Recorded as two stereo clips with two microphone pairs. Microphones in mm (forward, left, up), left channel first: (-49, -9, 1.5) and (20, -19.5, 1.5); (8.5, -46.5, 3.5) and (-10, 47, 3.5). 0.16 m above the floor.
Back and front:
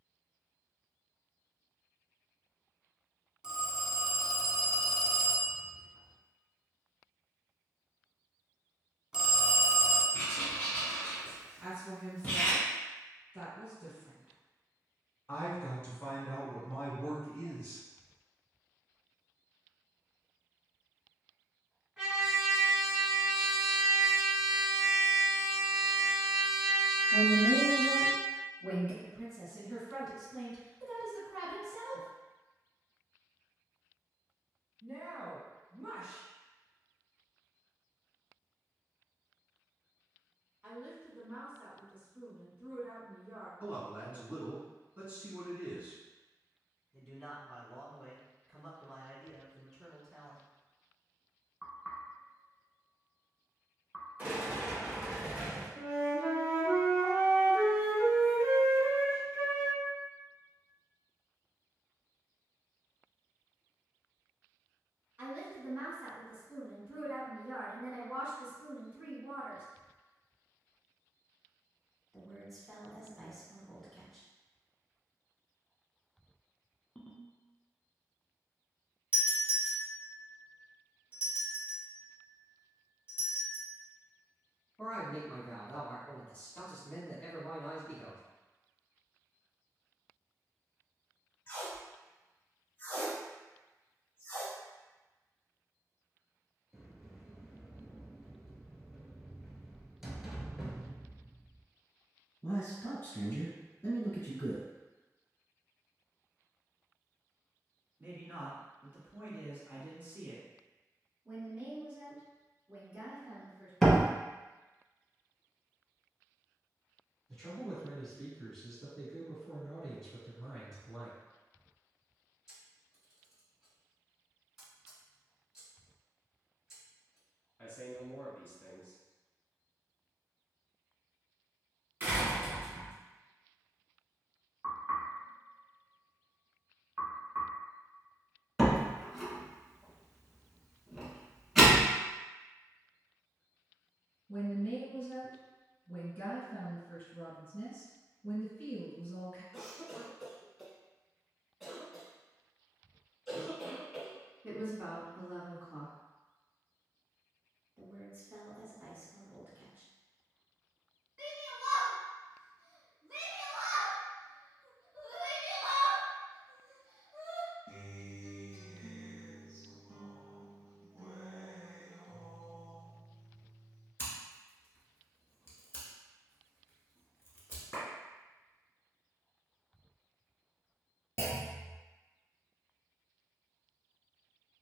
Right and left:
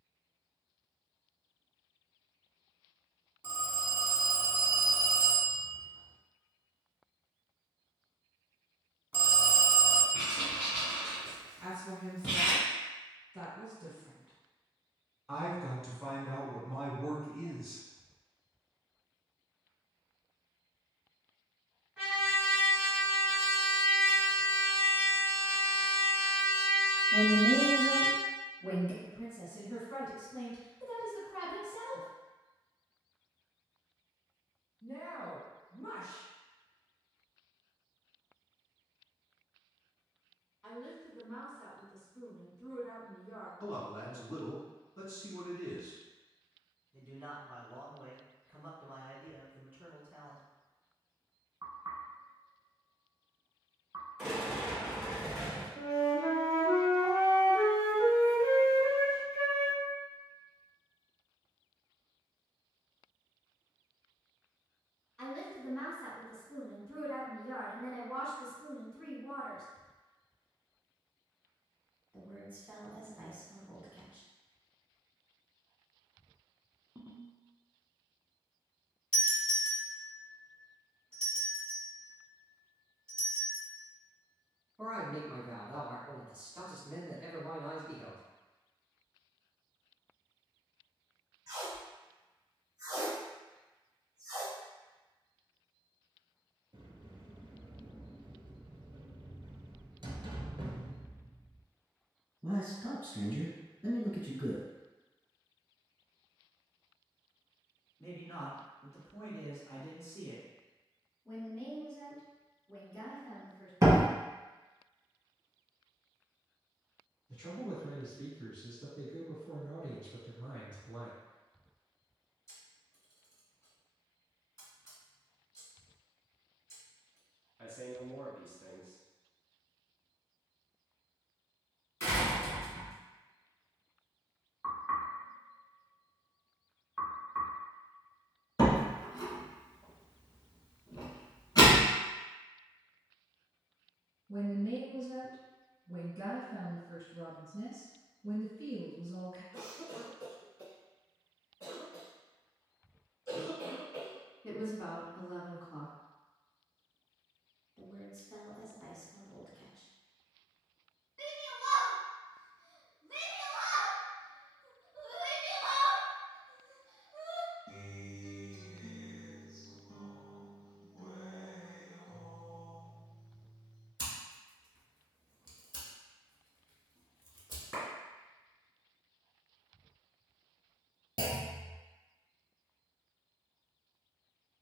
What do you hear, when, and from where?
3.4 s a phone ringing: 60° left, 0.7 m
10.1 s writing: 145° right, 1.7 m
11.6 s a woman speaking: 35° left, 1.3 m
15.3 s a man speaking: 170° right, 1.7 m
22.0 s a trumpet: 45° left, 1.7 m
27.1 s a woman speaking: 45° right, 1.1 m
29.0 s a woman speaking: 105° right, 1.5 m
34.8 s a woman speaking: 80° right, 1.5 m
40.6 s a woman speaking: 5° right, 1.2 m
43.6 s a man speaking: 60° right, 1.9 m
46.9 s a man speaking: 110° left, 1.3 m
51.6 s knocking: 85° left, 1.1 m
54.2 s a rattle: 15° left, 1.8 m
55.8 s a flute: 50° right, 1.2 m
65.2 s a woman speaking: 5° right, 1.6 m
72.1 s a woman speaking: 85° left, 1.0 m
77.0 s a ringtone: 125° left, 0.5 m
79.1 s a doorbell: 15° right, 1.5 m
84.8 s a man speaking: 155° left, 1.2 m
91.5 s tape being pulled: 130° left, 1.6 m
96.7 s a sliding door: 75° left, 0.6 m
102.4 s a man speaking: 165° left, 1.6 m
108.0 s a man speaking: 45° right, 1.4 m
111.2 s a woman speaking: 20° right, 1.7 m
113.8 s a door slam: 100° left, 1.2 m
117.3 s a man speaking: 120° right, 1.5 m
122.5 s a camera shutter: 85° right, 1.9 m
127.6 s a man speaking: 155° left, 1.4 m
132.0 s a door slam: 40° right, 1.5 m
134.6 s knocking: 10° left, 1.2 m
138.6 s a door slam: 95° right, 1.1 m
144.3 s a woman speaking: 130° left, 1.8 m
149.5 s a cough: 100° right, 1.4 m
154.4 s a woman speaking: 35° right, 1.2 m
157.8 s a woman speaking: 5° left, 1.2 m
161.2 s a shout: 40° right, 1.2 m
167.7 s a guitar: 50° right, 0.9 m
174.0 s scissors: 125° left, 0.9 m
177.7 s a clap: 165° right, 1.9 m
181.2 s a clunk: 130° left, 0.5 m